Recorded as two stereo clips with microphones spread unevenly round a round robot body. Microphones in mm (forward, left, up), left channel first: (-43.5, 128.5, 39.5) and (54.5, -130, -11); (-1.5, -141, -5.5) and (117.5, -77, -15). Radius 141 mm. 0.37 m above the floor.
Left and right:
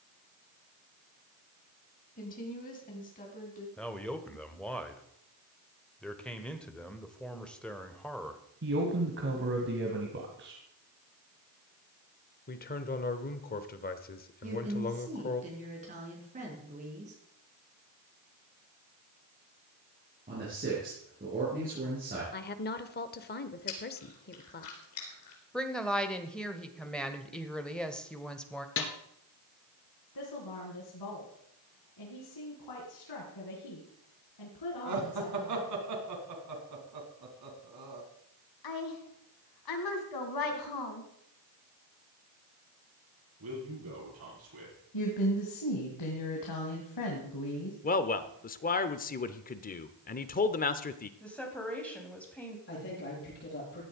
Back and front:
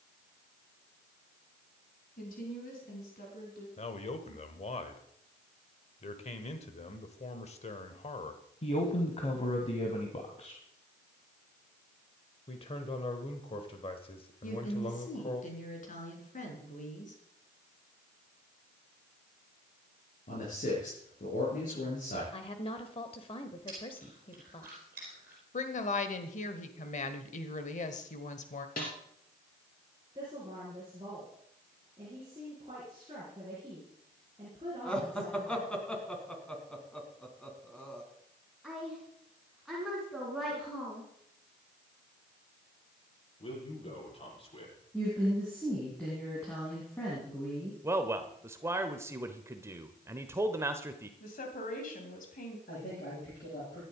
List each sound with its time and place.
2.2 s a woman speaking: 175° left, 2.5 m
3.8 s a man speaking: 155° right, 1.3 m
8.6 s a man speaking: 115° right, 1.9 m
12.5 s a man speaking: 165° left, 1.1 m
14.4 s a woman speaking: 130° right, 5 m
20.3 s a man speaking: 130° right, 5.5 m
22.3 s a woman speaking: 165° left, 1.1 m
23.7 s chewing: 85° left, 4.5 m
25.5 s a woman speaking: 155° right, 1.3 m
28.8 s a snare drum: 160° left, 1.7 m
30.1 s a woman speaking: 100° left, 4.5 m
34.9 s laughter: 70° right, 4 m
38.6 s a woman speaking: 115° left, 3.5 m
43.4 s a man speaking: 110° right, 9.5 m
44.9 s a woman speaking: 125° left, 2.5 m
47.8 s a man speaking: 65° left, 0.8 m
51.2 s a woman speaking: 160° right, 3 m
52.7 s a man speaking: 165° left, 9 m